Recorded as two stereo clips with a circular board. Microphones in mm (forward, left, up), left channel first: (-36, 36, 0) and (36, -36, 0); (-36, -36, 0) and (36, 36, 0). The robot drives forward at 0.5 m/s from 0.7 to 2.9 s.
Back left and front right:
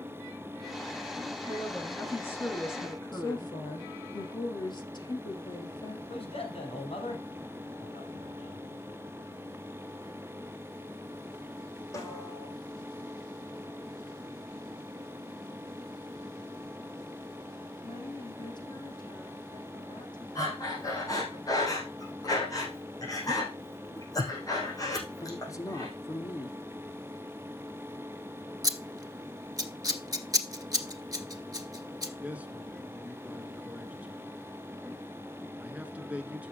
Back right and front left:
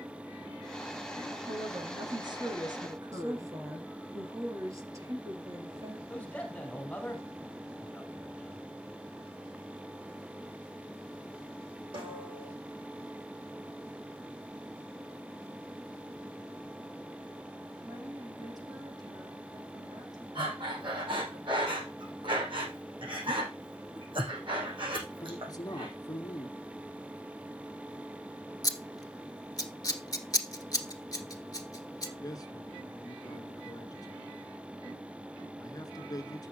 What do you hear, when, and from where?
1.5 s a woman speaking: 65° left, 2.5 m; by 3.5 s 80° left, 2.5 m
3.1 s a woman speaking: 100° left, 2.5 m
6.1 s a man speaking: 145° left, 5 m
11.9 s a snare drum: 75° left, 7 m
17.8 s a woman speaking: 95° left, 6 m
20.4 s breathing: 80° left, 4.5 m
25.2 s a man speaking: 175° right, 1.8 m
28.6 s scissors: 90° right, 1.4 m
32.2 s a man speaking: 115° right, 1.5 m